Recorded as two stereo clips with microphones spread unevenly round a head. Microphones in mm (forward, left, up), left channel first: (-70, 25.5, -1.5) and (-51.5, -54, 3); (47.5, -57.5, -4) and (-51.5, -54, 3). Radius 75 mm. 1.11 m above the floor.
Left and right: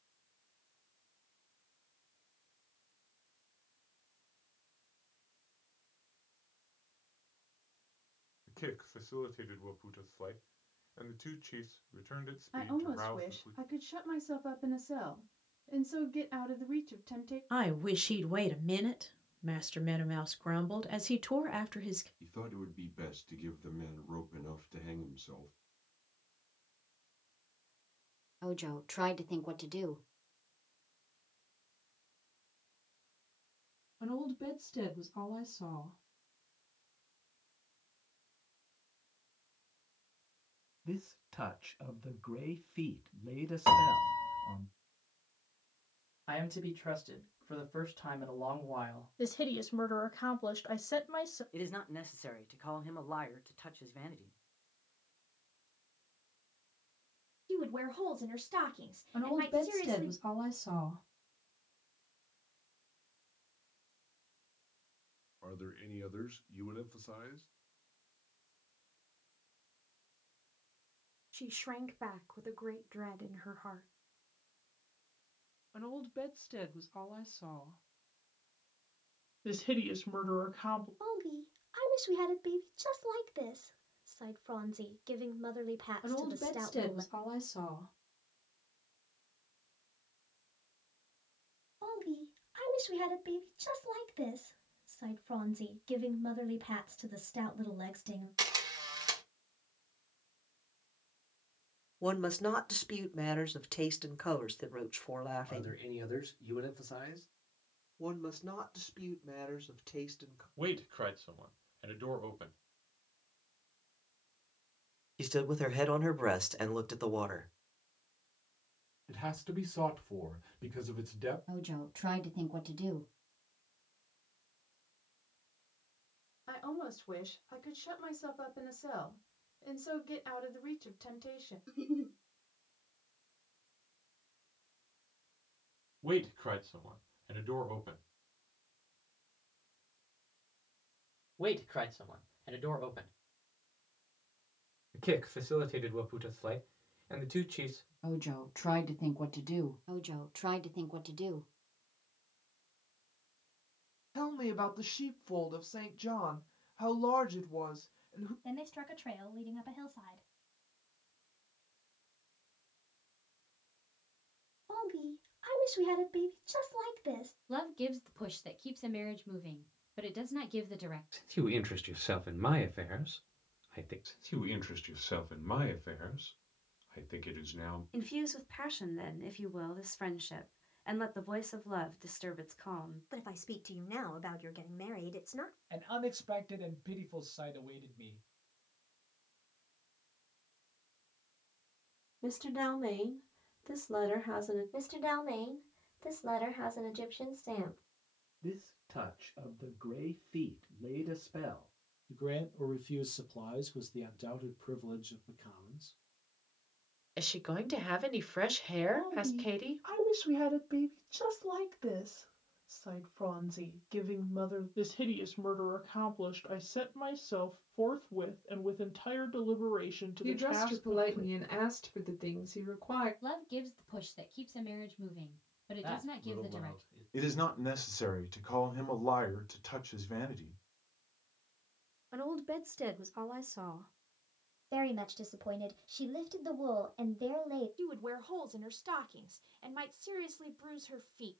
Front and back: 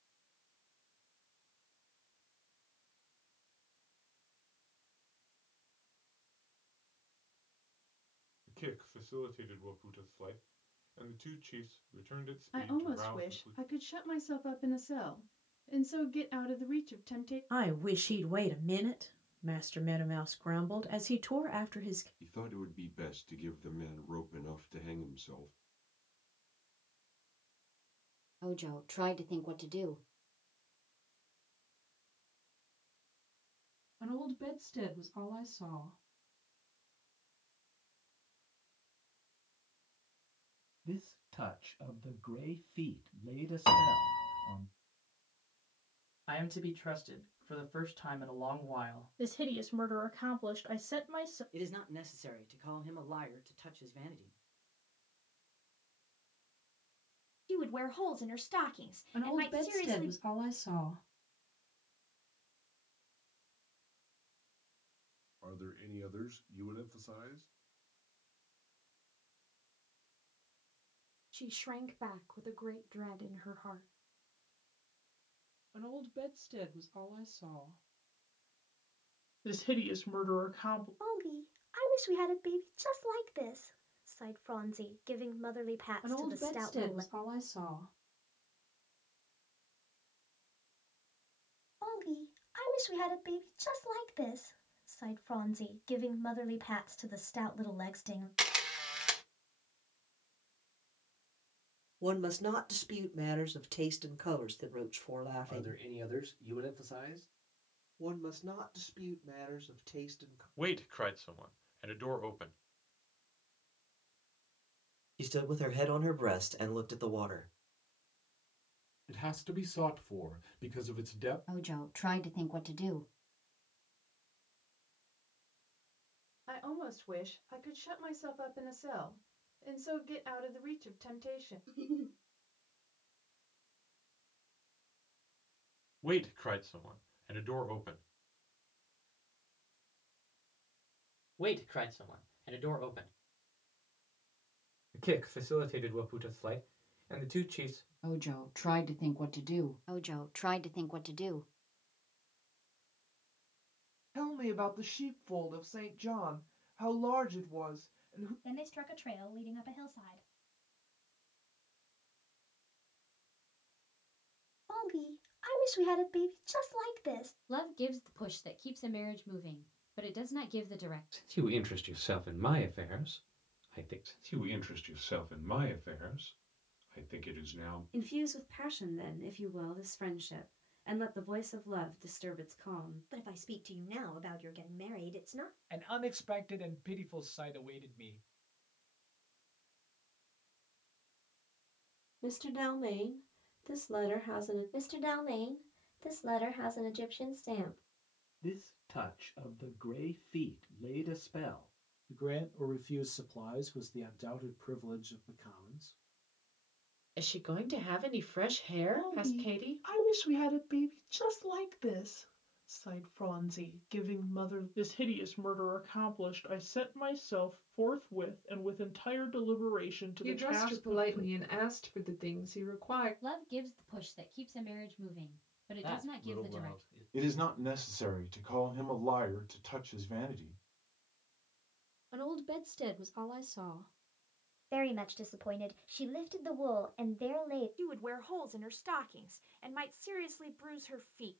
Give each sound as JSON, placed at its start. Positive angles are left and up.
{"t": 8.5, "sound": "a man speaking", "azimuth_deg": 145, "distance_m": 0.7}
{"t": 12.5, "sound": "a woman speaking", "azimuth_deg": 0, "distance_m": 1.0}
{"t": 17.5, "sound": "a woman speaking", "azimuth_deg": -155, "distance_m": 0.5}
{"t": 22.2, "sound": "a man speaking", "azimuth_deg": 30, "distance_m": 1.3}
{"t": 28.4, "sound": "a woman speaking", "azimuth_deg": -165, "distance_m": 0.9}
{"t": 34.0, "sound": "a woman speaking", "azimuth_deg": 100, "distance_m": 1.2}
{"t": 40.9, "sound": "a man speaking", "azimuth_deg": -160, "distance_m": 1.2}
{"t": 43.7, "sound": "a piano", "azimuth_deg": -25, "distance_m": 0.9}
{"t": 46.3, "sound": "a man speaking", "azimuth_deg": 40, "distance_m": 1.1}
{"t": 49.2, "sound": "a woman speaking", "azimuth_deg": 120, "distance_m": 0.5}
{"t": 51.5, "sound": "a man speaking", "azimuth_deg": 170, "distance_m": 0.7}
{"t": 57.5, "sound": "a woman speaking", "azimuth_deg": -20, "distance_m": 0.6}
{"t": 59.1, "sound": "a woman speaking", "azimuth_deg": 40, "distance_m": 1.0}
{"t": 65.4, "sound": "a man speaking", "azimuth_deg": 150, "distance_m": 0.6}
{"t": 71.3, "sound": "a woman speaking", "azimuth_deg": -140, "distance_m": 0.6}
{"t": 75.7, "sound": "a woman speaking", "azimuth_deg": 170, "distance_m": 0.6}
{"t": 79.5, "sound": "a woman speaking", "azimuth_deg": 25, "distance_m": 0.7}
{"t": 81.0, "sound": "a woman speaking", "azimuth_deg": -110, "distance_m": 0.6}
{"t": 86.0, "sound": "a woman speaking", "azimuth_deg": 115, "distance_m": 0.9}
{"t": 91.8, "sound": "a woman speaking", "azimuth_deg": -65, "distance_m": 1.0}
{"t": 98.4, "sound": "a camera shutter", "azimuth_deg": -100, "distance_m": 0.6}
{"t": 102.0, "sound": "a woman speaking", "azimuth_deg": 180, "distance_m": 0.8}
{"t": 105.5, "sound": "a man speaking", "azimuth_deg": 125, "distance_m": 1.1}
{"t": 108.0, "sound": "a woman speaking", "azimuth_deg": -175, "distance_m": 0.9}
{"t": 110.6, "sound": "a man speaking", "azimuth_deg": -85, "distance_m": 0.7}
{"t": 115.2, "sound": "a man speaking", "azimuth_deg": -160, "distance_m": 0.8}
{"t": 119.1, "sound": "a man speaking", "azimuth_deg": 10, "distance_m": 1.1}
{"t": 121.5, "sound": "a woman speaking", "azimuth_deg": -65, "distance_m": 1.2}
{"t": 126.5, "sound": "a woman speaking", "azimuth_deg": 115, "distance_m": 1.1}
{"t": 131.7, "sound": "a giggle", "azimuth_deg": -155, "distance_m": 0.7}
{"t": 136.0, "sound": "a man speaking", "azimuth_deg": -85, "distance_m": 0.9}
{"t": 141.4, "sound": "a man speaking", "azimuth_deg": 30, "distance_m": 0.8}
{"t": 144.9, "sound": "a man speaking", "azimuth_deg": -135, "distance_m": 0.8}
{"t": 148.0, "sound": "a woman speaking", "azimuth_deg": 50, "distance_m": 0.6}
{"t": 149.9, "sound": "a woman speaking", "azimuth_deg": -85, "distance_m": 0.5}
{"t": 154.2, "sound": "a woman speaking", "azimuth_deg": 100, "distance_m": 0.5}
{"t": 158.4, "sound": "a woman speaking", "azimuth_deg": 20, "distance_m": 1.2}
{"t": 164.7, "sound": "a woman speaking", "azimuth_deg": -80, "distance_m": 0.9}
{"t": 167.5, "sound": "a woman speaking", "azimuth_deg": 10, "distance_m": 0.5}
{"t": 171.1, "sound": "a man speaking", "azimuth_deg": -145, "distance_m": 0.6}
{"t": 174.1, "sound": "a man speaking", "azimuth_deg": 140, "distance_m": 0.8}
{"t": 177.9, "sound": "a woman speaking", "azimuth_deg": 180, "distance_m": 1.0}
{"t": 183.1, "sound": "a woman speaking", "azimuth_deg": 155, "distance_m": 0.7}
{"t": 185.7, "sound": "a man speaking", "azimuth_deg": -100, "distance_m": 0.8}
{"t": 192.2, "sound": "a woman speaking", "azimuth_deg": 40, "distance_m": 0.9}
{"t": 194.7, "sound": "a woman speaking", "azimuth_deg": 35, "distance_m": 1.1}
{"t": 198.4, "sound": "a man speaking", "azimuth_deg": -15, "distance_m": 0.6}
{"t": 202.1, "sound": "a man speaking", "azimuth_deg": 65, "distance_m": 0.6}
{"t": 207.2, "sound": "a woman speaking", "azimuth_deg": -165, "distance_m": 0.8}
{"t": 208.9, "sound": "a woman speaking", "azimuth_deg": -5, "distance_m": 0.9}
{"t": 214.8, "sound": "a woman speaking", "azimuth_deg": 50, "distance_m": 0.5}
{"t": 220.2, "sound": "a woman speaking", "azimuth_deg": 45, "distance_m": 0.9}
{"t": 223.2, "sound": "a woman speaking", "azimuth_deg": 105, "distance_m": 1.2}
{"t": 225.8, "sound": "a man speaking", "azimuth_deg": 25, "distance_m": 1.2}
{"t": 227.1, "sound": "a man speaking", "azimuth_deg": 130, "distance_m": 0.8}
{"t": 232.1, "sound": "a woman speaking", "azimuth_deg": -140, "distance_m": 0.6}
{"t": 234.7, "sound": "a woman speaking", "azimuth_deg": -110, "distance_m": 0.8}
{"t": 237.8, "sound": "a woman speaking", "azimuth_deg": -110, "distance_m": 0.6}